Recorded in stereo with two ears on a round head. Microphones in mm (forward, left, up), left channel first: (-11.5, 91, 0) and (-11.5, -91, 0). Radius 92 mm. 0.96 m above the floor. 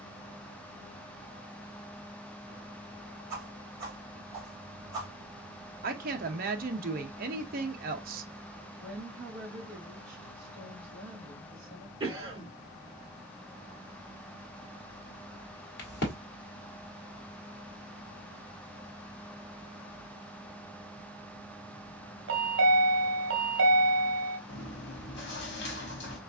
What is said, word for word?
I can't imagine doing anything else. When, however, they reached Stone's Landing, the South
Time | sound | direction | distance
3.3 | a whoosh | 15° right (ahead or behind) | 2.5 m
5.8 | a woman speaking | 45° right (ahead or behind) | 0.8 m
8.8 | a woman speaking | 50° right (ahead or behind) | 2.5 m
12.0 | a cough | 25° right (ahead or behind) | 2.5 m
15.8 | a crack | 60° left (ahead or behind) | 1.6 m
22.3 | a chime | 65° right (ahead or behind) | 1.2 m
24.5 | chewing | 60° left (ahead or behind) | 1.4 m